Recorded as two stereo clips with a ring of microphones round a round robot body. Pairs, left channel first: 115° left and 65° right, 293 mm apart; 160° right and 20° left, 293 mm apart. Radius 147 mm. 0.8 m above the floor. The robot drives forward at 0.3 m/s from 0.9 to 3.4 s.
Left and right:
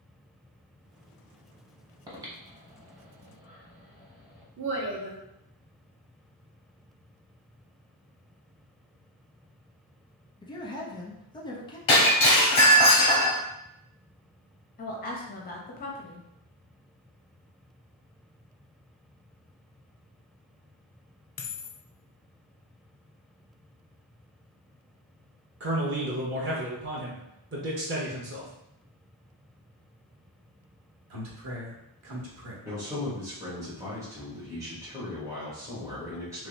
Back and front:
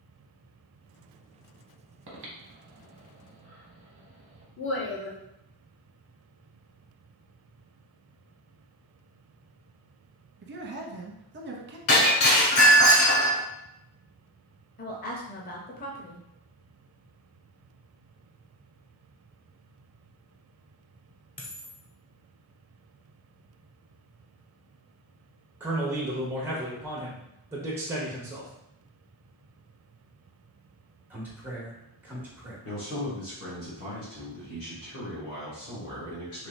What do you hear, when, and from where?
2.1 s breathing: 5° left, 1.1 m; by 4.5 s 10° left, 0.8 m
4.6 s a woman speaking: 115° right, 1.3 m
10.4 s a man speaking: 45° left, 0.6 m
11.9 s breaking glass: 160° left, 1.7 m
14.8 s a woman speaking: 160° left, 0.6 m
21.4 s a dropped coin: 135° left, 0.6 m
25.6 s a man speaking: 55° right, 0.7 m
31.1 s a man speaking: 60° right, 1.2 m
32.6 s a man speaking: 145° right, 1.2 m